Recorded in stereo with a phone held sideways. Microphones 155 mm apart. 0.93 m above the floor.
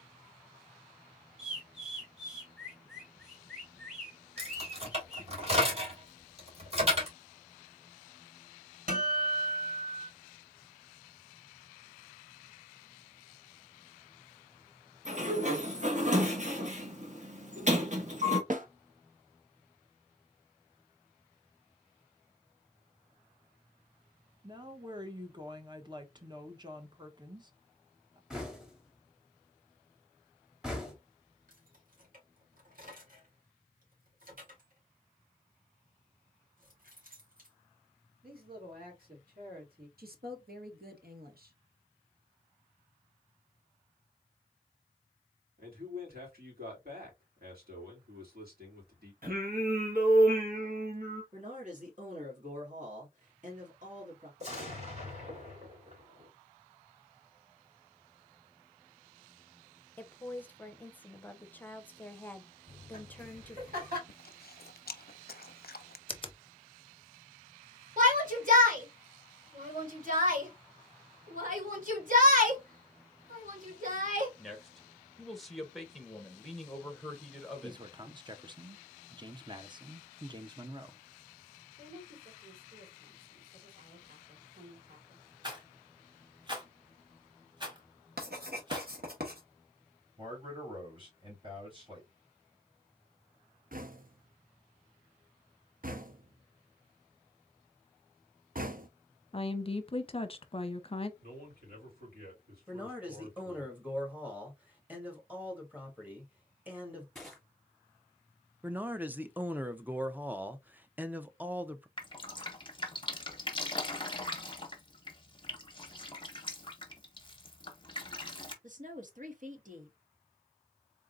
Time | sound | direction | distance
1.4 | a bird | 5° right (ahead or behind) | 1.7 m
4.4 | keys jangling | 45° right (ahead or behind) | 2.5 m
8.9 | a guitar | 60° right (ahead or behind) | 3.5 m
15.1 | a sliding door | 50° right (ahead or behind) | 1.2 m
18.5 | a snare drum | 55° right (ahead or behind) | 0.7 m
24.4 | a woman speaking | 30° right (ahead or behind) | 0.8 m
28.3 | knocking | 5° right (ahead or behind) | 1.2 m
31.5 | keys jangling | 65° right (ahead or behind) | 2 m
38.2 | a man speaking | 70° right (ahead or behind) | 2.5 m
40.0 | a woman speaking | 75° right (ahead or behind) | 1.2 m
45.6 | a man speaking | 80° right | 3 m
49.2 | singing | 70° right (ahead or behind) | 1.7 m
51.3 | a man speaking | 55° right (ahead or behind) | 1.9 m
54.4 | an explosion | 50° right (ahead or behind) | 2.5 m
60.0 | a woman speaking | 10° left (ahead or behind) | 0.7 m
62.7 | laughter | 75° right (ahead or behind) | 3.5 m
64.1 | chewing | 80° left | 0.5 m
66.1 | a finger snap | 35° left (ahead or behind) | 0.6 m
68.0 | a shout | 60° right (ahead or behind) | 3 m
74.4 | a man speaking | centre (ahead or behind) | 0.9 m
77.6 | a man speaking | 30° right (ahead or behind) | 0.7 m
81.8 | a woman speaking | 65° right (ahead or behind) | 2.5 m
85.4 | a rattle | 30° right (ahead or behind) | 1.3 m
88.2 | writing | 85° right | 1.5 m
90.2 | a man speaking | 40° right (ahead or behind) | 2.5 m
93.7 | knocking | 65° right (ahead or behind) | 0.6 m
99.3 | a woman speaking | 40° left (ahead or behind) | 0.7 m
101.2 | a man speaking | 75° right (ahead or behind) | 3 m
102.7 | a man speaking | 10° right (ahead or behind) | 1.6 m
107.2 | crushing | centre (ahead or behind) | 2 m
108.6 | a man speaking | 10° right (ahead or behind) | 0.5 m
112.0 | dripping | 30° left (ahead or behind) | 0.8 m
118.6 | a woman speaking | 55° right (ahead or behind) | 0.9 m